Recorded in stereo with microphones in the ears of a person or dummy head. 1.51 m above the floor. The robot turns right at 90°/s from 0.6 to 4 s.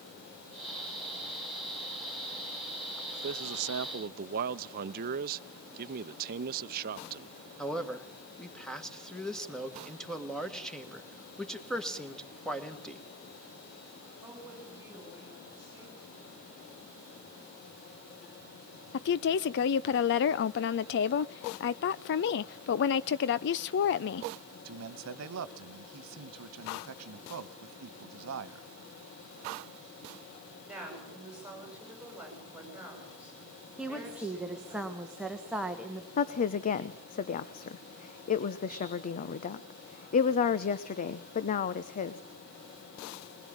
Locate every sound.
3.1 s a man speaking: 125° right, 0.7 m; by 7.4 s 45° right, 0.7 m
7.6 s a man speaking: 5° left (ahead or behind), 2.0 m
14.2 s a woman speaking: 15° right (ahead or behind), 9 m
18.9 s a woman speaking: 60° left (ahead or behind), 0.5 m
24.6 s a man speaking: 80° right, 1.4 m
30.7 s a woman speaking: 10° right (ahead or behind), 10 m
33.8 s a woman speaking: 5° right (ahead or behind), 1.7 m
36.2 s a woman speaking: 45° left (ahead or behind), 0.9 m